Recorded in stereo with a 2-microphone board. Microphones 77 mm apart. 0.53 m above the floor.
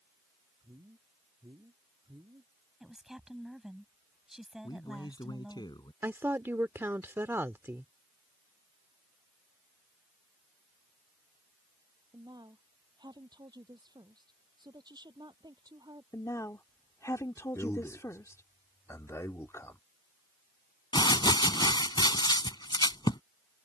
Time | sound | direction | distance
0.6 | a man speaking | 75° right (ahead or behind) | ?
2.8 | a woman speaking | 5° right (ahead or behind) | ?
4.6 | a man speaking | 70° left (ahead or behind) | ?
6.0 | a woman speaking | 30° right (ahead or behind) | ?
12.1 | a woman speaking | 70° right (ahead or behind) | ?
16.1 | a woman speaking | 45° left (ahead or behind) | ?
17.6 | a man speaking | 40° left (ahead or behind) | ?
20.9 | crumpling | 70° left (ahead or behind) | ?